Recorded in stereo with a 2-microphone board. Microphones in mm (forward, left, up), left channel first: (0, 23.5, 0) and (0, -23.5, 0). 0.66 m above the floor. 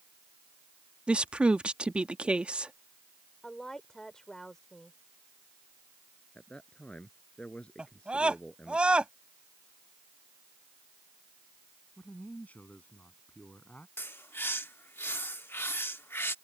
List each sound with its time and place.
1.1 s a woman speaking: 25° right (ahead or behind)
3.4 s a woman speaking: 15° left (ahead or behind)
6.3 s a man speaking: 25° left (ahead or behind)
7.8 s a scream: 25° right (ahead or behind)
12.0 s a man speaking: 35° left (ahead or behind)
14.0 s a bird: 60° left (ahead or behind)